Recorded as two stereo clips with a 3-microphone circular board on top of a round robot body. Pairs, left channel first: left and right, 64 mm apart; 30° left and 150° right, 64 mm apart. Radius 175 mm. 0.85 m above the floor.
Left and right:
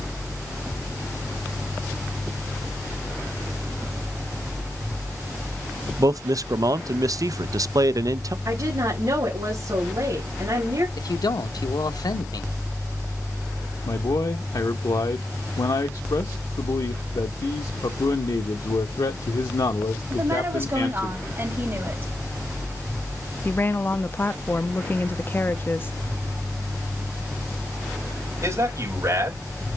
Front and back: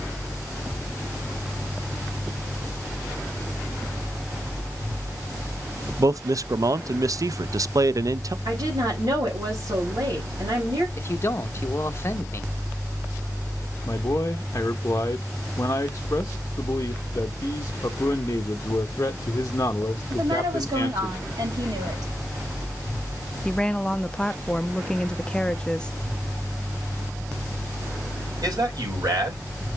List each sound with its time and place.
6.0 s a man speaking: 120° right, 0.6 m
8.4 s a woman speaking: 130° right, 4.5 m
11.0 s a man speaking: 80° left, 1.1 m
13.8 s a man speaking: 80° left, 1.1 m
20.1 s a woman speaking: 145° right, 5.5 m
23.4 s a woman speaking: 95° left, 0.8 m
28.4 s a man speaking: 130° right, 6 m